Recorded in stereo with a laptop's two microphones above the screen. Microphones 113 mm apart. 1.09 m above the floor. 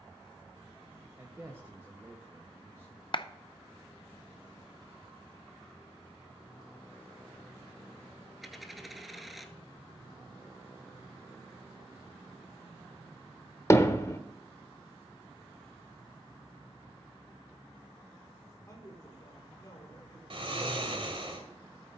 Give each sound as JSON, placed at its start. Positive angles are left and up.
{"t": 1.2, "sound": "a man speaking", "side_deg": -20, "distance_m": 1.3}
{"t": 3.1, "sound": "a clap", "side_deg": 50, "distance_m": 0.5}
{"t": 8.4, "sound": "a dropped coin", "side_deg": 0, "distance_m": 1.1}
{"t": 13.7, "sound": "hammering", "side_deg": 30, "distance_m": 0.9}
{"t": 18.7, "sound": "a woman speaking", "side_deg": 25, "distance_m": 4.0}
{"t": 20.3, "sound": "snoring", "side_deg": -55, "distance_m": 1.6}